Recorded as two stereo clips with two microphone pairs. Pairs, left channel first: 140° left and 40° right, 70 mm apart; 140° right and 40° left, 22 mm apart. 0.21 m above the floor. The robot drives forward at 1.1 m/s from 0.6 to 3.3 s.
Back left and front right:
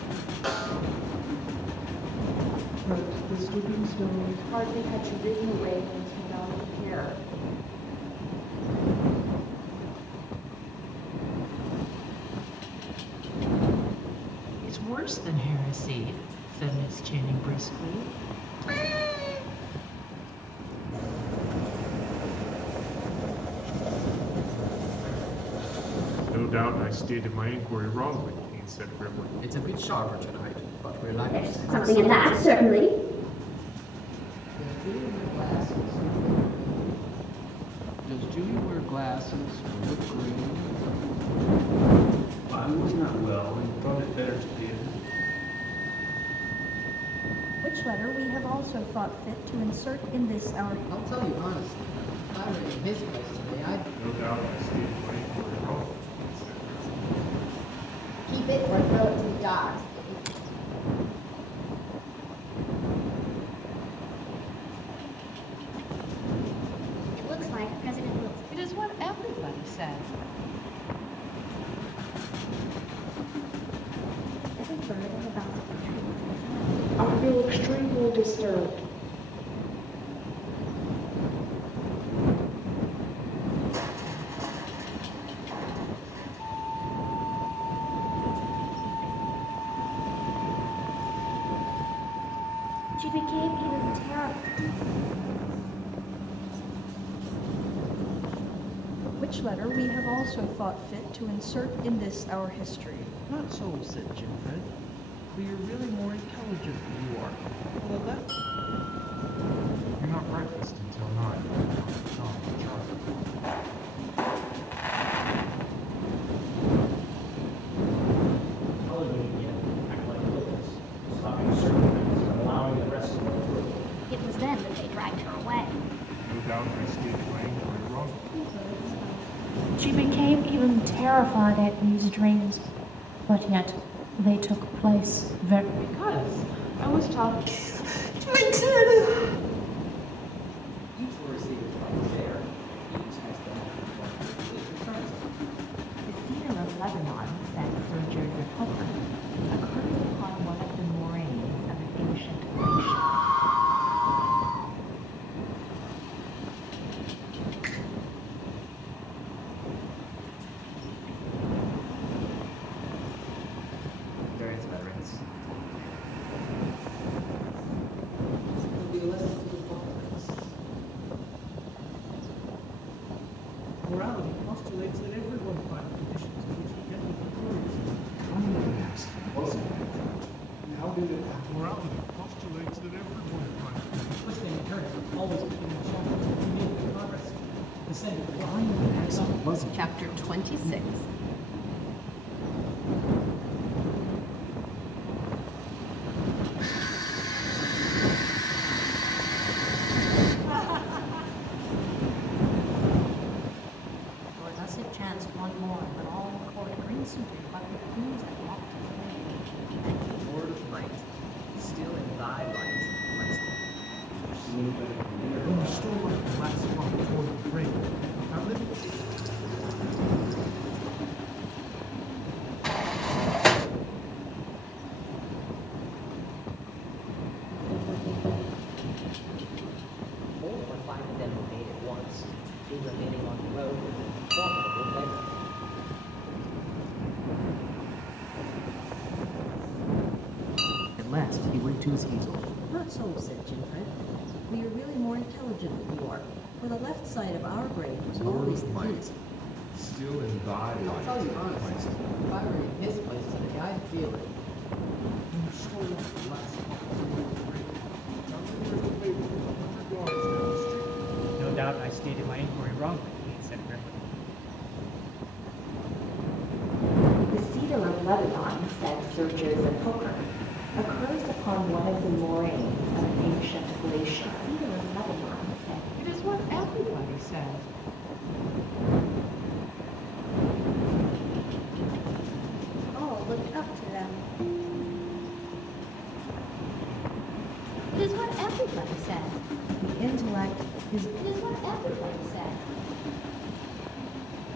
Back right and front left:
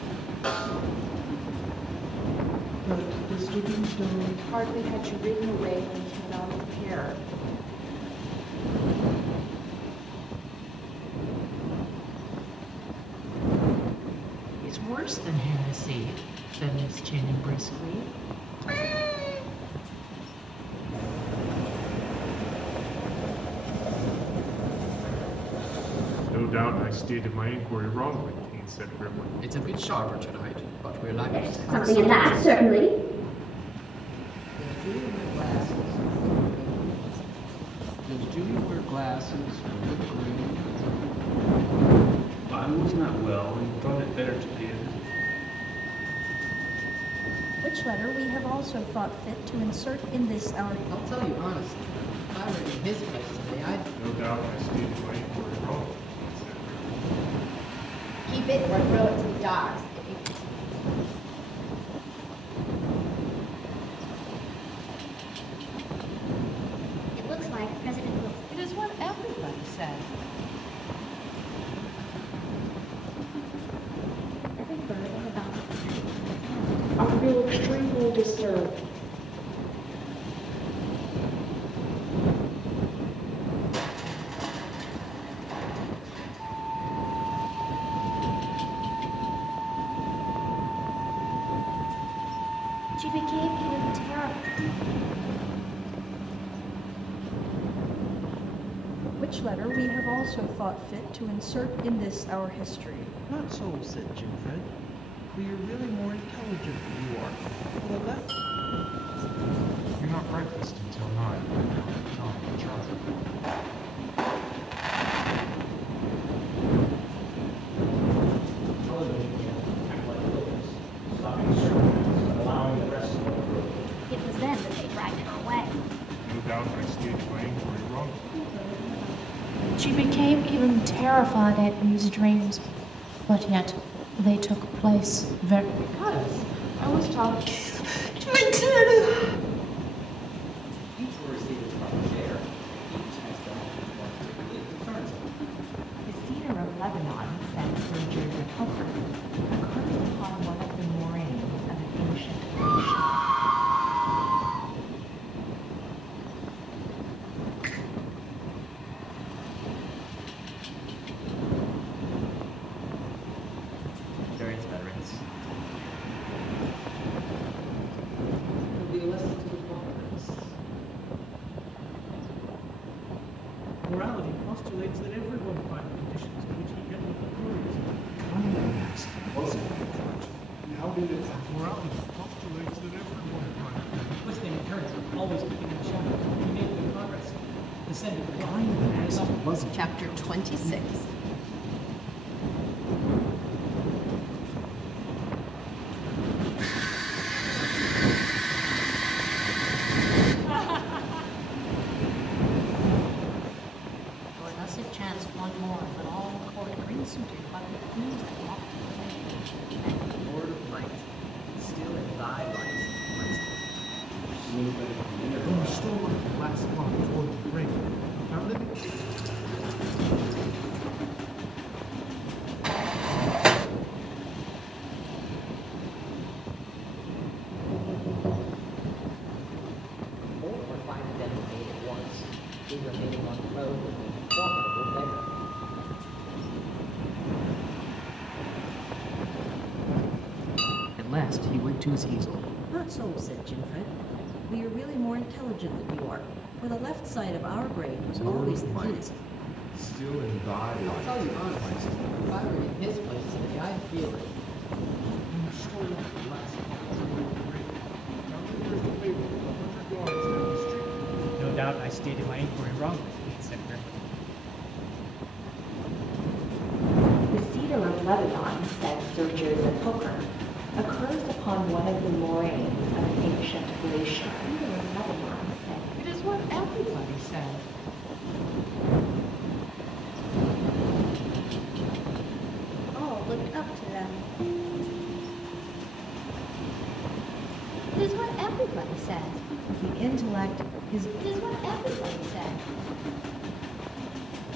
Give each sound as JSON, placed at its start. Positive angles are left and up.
{"t": 0.4, "sound": "a snare drum", "azimuth_deg": -135, "distance_m": 3.0}
{"t": 2.9, "sound": "a woman speaking", "azimuth_deg": 115, "distance_m": 4.5}
{"t": 4.5, "sound": "a woman speaking", "azimuth_deg": 110, "distance_m": 3.5}
{"t": 14.6, "sound": "a woman speaking", "azimuth_deg": 70, "distance_m": 1.8}
{"t": 18.4, "sound": "a cat meowing", "azimuth_deg": -145, "distance_m": 0.9}
{"t": 20.9, "sound": "boiling", "azimuth_deg": -145, "distance_m": 8.0}
{"t": 26.3, "sound": "a man speaking", "azimuth_deg": -140, "distance_m": 2.5}
{"t": 29.4, "sound": "a man speaking", "azimuth_deg": 95, "distance_m": 3.0}
{"t": 31.3, "sound": "a woman speaking", "azimuth_deg": -170, "distance_m": 7.5}
{"t": 34.5, "sound": "a woman speaking", "azimuth_deg": 130, "distance_m": 4.5}
{"t": 38.0, "sound": "a woman speaking", "azimuth_deg": 70, "distance_m": 1.5}
{"t": 42.5, "sound": "a man speaking", "azimuth_deg": 120, "distance_m": 3.5}
{"t": 45.0, "sound": "a flute", "azimuth_deg": 175, "distance_m": 1.7}
{"t": 47.6, "sound": "a woman speaking", "azimuth_deg": -15, "distance_m": 1.3}
{"t": 50.9, "sound": "a man speaking", "azimuth_deg": 140, "distance_m": 4.0}
{"t": 54.0, "sound": "a man speaking", "azimuth_deg": 180, "distance_m": 4.0}
{"t": 58.3, "sound": "a woman speaking", "azimuth_deg": 145, "distance_m": 6.0}
{"t": 60.2, "sound": "a finger snap", "azimuth_deg": -125, "distance_m": 3.0}
{"t": 67.2, "sound": "a woman speaking", "azimuth_deg": -155, "distance_m": 3.5}
{"t": 68.5, "sound": "a woman speaking", "azimuth_deg": -145, "distance_m": 1.2}
{"t": 74.6, "sound": "a woman speaking", "azimuth_deg": -155, "distance_m": 3.5}
{"t": 77.0, "sound": "a woman speaking", "azimuth_deg": -155, "distance_m": 8.0}
{"t": 83.7, "sound": "crushing", "azimuth_deg": -35, "distance_m": 0.7}
{"t": 86.4, "sound": "a flute", "azimuth_deg": 110, "distance_m": 5.0}
{"t": 93.0, "sound": "a woman speaking", "azimuth_deg": 115, "distance_m": 1.3}
{"t": 94.4, "sound": "a microwave", "azimuth_deg": 150, "distance_m": 6.0}
{"t": 99.2, "sound": "a woman speaking", "azimuth_deg": 65, "distance_m": 1.2}
{"t": 103.3, "sound": "a woman speaking", "azimuth_deg": -115, "distance_m": 1.2}
{"t": 108.3, "sound": "a bell", "azimuth_deg": 165, "distance_m": 4.0}
{"t": 110.0, "sound": "a man speaking", "azimuth_deg": -65, "distance_m": 1.8}
{"t": 113.4, "sound": "a pop", "azimuth_deg": 155, "distance_m": 1.0}
{"t": 118.8, "sound": "a man speaking", "azimuth_deg": 175, "distance_m": 7.0}
{"t": 124.1, "sound": "a woman speaking", "azimuth_deg": 40, "distance_m": 1.4}
{"t": 126.2, "sound": "a man speaking", "azimuth_deg": -40, "distance_m": 1.3}
{"t": 128.2, "sound": "a woman speaking", "azimuth_deg": 90, "distance_m": 3.0}
{"t": 129.8, "sound": "a woman speaking", "azimuth_deg": -40, "distance_m": 1.2}
{"t": 135.7, "sound": "a woman speaking", "azimuth_deg": 70, "distance_m": 1.7}
{"t": 137.5, "sound": "a sneeze", "azimuth_deg": -70, "distance_m": 1.3}
{"t": 140.9, "sound": "a man speaking", "azimuth_deg": 140, "distance_m": 8.0}
{"t": 146.1, "sound": "a woman speaking", "azimuth_deg": -170, "distance_m": 1.7}
{"t": 152.6, "sound": "a scream", "azimuth_deg": 140, "distance_m": 3.5}
{"t": 157.6, "sound": "a finger snap", "azimuth_deg": -140, "distance_m": 7.0}
{"t": 164.4, "sound": "a man speaking", "azimuth_deg": 120, "distance_m": 1.4}
{"t": 168.7, "sound": "a man speaking", "azimuth_deg": 165, "distance_m": 7.5}
{"t": 173.8, "sound": "a man speaking", "azimuth_deg": 175, "distance_m": 4.5}
{"t": 178.0, "sound": "a man speaking", "azimuth_deg": 150, "distance_m": 6.5}
{"t": 181.5, "sound": "a man speaking", "azimuth_deg": 50, "distance_m": 1.7}
{"t": 184.2, "sound": "a man speaking", "azimuth_deg": 135, "distance_m": 2.5}
{"t": 188.2, "sound": "a man speaking", "azimuth_deg": 135, "distance_m": 1.9}
{"t": 189.7, "sound": "a woman speaking", "azimuth_deg": -105, "distance_m": 1.4}
{"t": 196.6, "sound": "crushing", "azimuth_deg": 150, "distance_m": 1.5}
{"t": 200.4, "sound": "laughter", "azimuth_deg": -65, "distance_m": 1.9}
{"t": 204.4, "sound": "a man speaking", "azimuth_deg": -5, "distance_m": 2.0}
{"t": 210.2, "sound": "a man speaking", "azimuth_deg": -135, "distance_m": 3.0}
{"t": 212.4, "sound": "a flute", "azimuth_deg": -175, "distance_m": 1.1}
{"t": 214.1, "sound": "a man speaking", "azimuth_deg": 165, "distance_m": 6.0}
{"t": 215.4, "sound": "a man speaking", "azimuth_deg": -115, "distance_m": 2.5}
{"t": 218.8, "sound": "a running tap", "azimuth_deg": 155, "distance_m": 2.5}
{"t": 222.6, "sound": "a sliding door", "azimuth_deg": 60, "distance_m": 0.8}
{"t": 227.5, "sound": "knocking", "azimuth_deg": 180, "distance_m": 5.5}
{"t": 230.4, "sound": "a man speaking", "azimuth_deg": -150, "distance_m": 6.0}
{"t": 234.3, "sound": "a bell", "azimuth_deg": -125, "distance_m": 0.6}
{"t": 241.0, "sound": "a man speaking", "azimuth_deg": 0, "distance_m": 1.3}
{"t": 242.7, "sound": "a woman speaking", "azimuth_deg": 125, "distance_m": 2.0}
{"t": 248.1, "sound": "a man speaking", "azimuth_deg": -125, "distance_m": 2.5}
{"t": 250.9, "sound": "a man speaking", "azimuth_deg": -170, "distance_m": 5.0}
{"t": 255.3, "sound": "a man speaking", "azimuth_deg": 175, "distance_m": 4.0}
{"t": 260.1, "sound": "a clink", "azimuth_deg": 80, "distance_m": 0.6}
{"t": 261.4, "sound": "a man speaking", "azimuth_deg": -55, "distance_m": 1.2}
{"t": 267.3, "sound": "a woman speaking", "azimuth_deg": -175, "distance_m": 7.0}
{"t": 274.2, "sound": "a woman speaking", "azimuth_deg": -160, "distance_m": 4.5}
{"t": 276.0, "sound": "a woman speaking", "azimuth_deg": 180, "distance_m": 2.0}
{"t": 282.9, "sound": "a woman speaking", "azimuth_deg": -165, "distance_m": 3.5}
{"t": 284.4, "sound": "a guitar", "azimuth_deg": -145, "distance_m": 1.4}
{"t": 287.9, "sound": "a woman speaking", "azimuth_deg": 40, "distance_m": 1.3}
{"t": 289.7, "sound": "a woman speaking", "azimuth_deg": 110, "distance_m": 1.5}
{"t": 291.2, "sound": "a woman speaking", "azimuth_deg": 145, "distance_m": 6.0}